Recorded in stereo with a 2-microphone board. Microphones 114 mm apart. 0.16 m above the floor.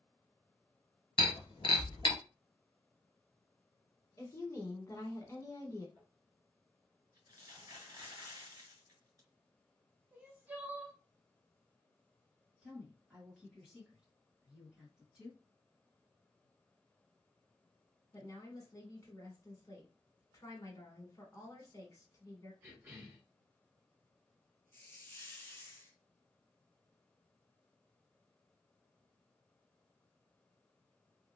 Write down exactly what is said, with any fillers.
If you mean that I had any idea... Please don't! Tell me, I will keep your secret. Are you a Catholic too? But now I must leave you to rest and sleep. Try, my darling, for all our sakes, to be very...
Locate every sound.
1.2 s breaking glass: 50° left (ahead or behind), 1.0 m
4.2 s a woman speaking: 30° left (ahead or behind), 1.3 m
6.0 s crumpling: 35° right (ahead or behind), 2.5 m
10.1 s crying: 15° right (ahead or behind), 0.9 m
12.6 s a woman speaking: 5° right (ahead or behind), 2.5 m
18.1 s a woman speaking: 30° left (ahead or behind), 1.5 m
22.6 s a cough: 20° right (ahead or behind), 1.7 m
24.7 s a hiss: 20° left (ahead or behind), 0.8 m